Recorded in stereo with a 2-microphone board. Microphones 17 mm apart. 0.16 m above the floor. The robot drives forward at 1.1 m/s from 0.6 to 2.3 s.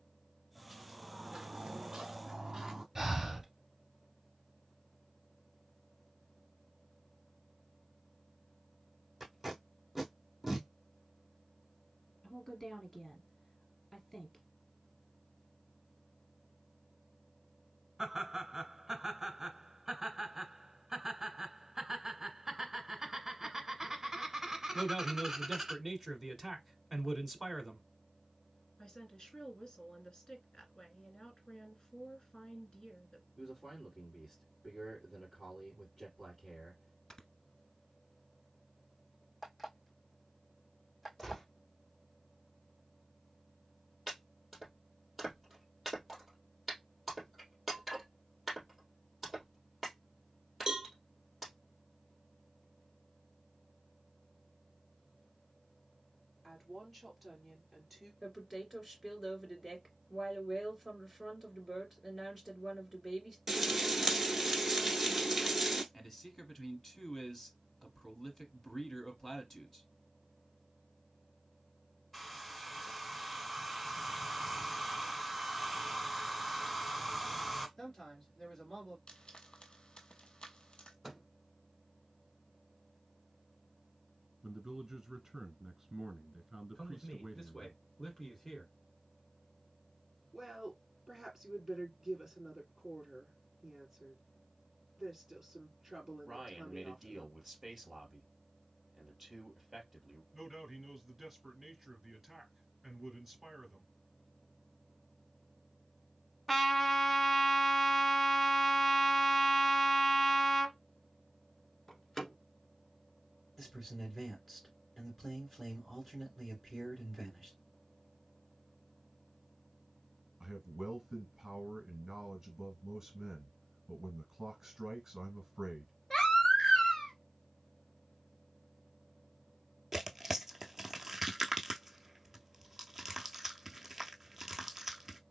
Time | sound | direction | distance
0.6 | footsteps | 10° right (ahead or behind) | 1.8 m
3.0 | breathing | 20° right (ahead or behind) | 1.7 m
9.2 | tape being pulled | 5° right (ahead or behind) | 2 m
12.2 | a woman speaking | 25° left (ahead or behind) | 1.4 m
18.0 | laughter | 15° right (ahead or behind) | 1.0 m
24.7 | a man speaking | 5° left (ahead or behind) | 1.1 m
28.8 | a woman speaking | 45° left (ahead or behind) | 2.5 m
33.4 | a man speaking | 15° left (ahead or behind) | 3 m
37.1 | snoring | 40° left (ahead or behind) | 0.8 m
39.4 | an alarm clock | 5° left (ahead or behind) | 2.5 m
41.2 | a gunshot | 20° left (ahead or behind) | 3.5 m
44.1 | chopping | 5° left (ahead or behind) | 3 m
50.7 | a cowbell | 25° right (ahead or behind) | 1.0 m
56.4 | a woman speaking | 10° left (ahead or behind) | 2.5 m
58.2 | a woman speaking | 5° right (ahead or behind) | 3 m
63.5 | frying | 10° right (ahead or behind) | 1.1 m
65.9 | a man speaking | 25° left (ahead or behind) | 1.3 m
72.1 | a hair dryer | centre (ahead or behind) | 1.0 m
77.8 | a man speaking | 25° left (ahead or behind) | 2.5 m
79.1 | frying | 80° left | 1.1 m
81.0 | a microwave | centre (ahead or behind) | 1.2 m
84.4 | a man speaking | 25° right (ahead or behind) | 1.3 m
86.8 | a man speaking | 10° left (ahead or behind) | 1.6 m
90.3 | a woman speaking | 15° right (ahead or behind) | 3 m
96.2 | a man speaking | 5° right (ahead or behind) | 3 m
100.3 | a man speaking | 10° right (ahead or behind) | 2.5 m
106.5 | a trumpet | 10° left (ahead or behind) | 0.7 m
111.9 | a door slam | 25° left (ahead or behind) | 1.4 m
113.6 | a man speaking | centre (ahead or behind) | 2.5 m
120.4 | a man speaking | 20° right (ahead or behind) | 1.4 m
126.1 | a baby crying | 30° left (ahead or behind) | 1.2 m
129.9 | tearing paper | 15° right (ahead or behind) | 0.6 m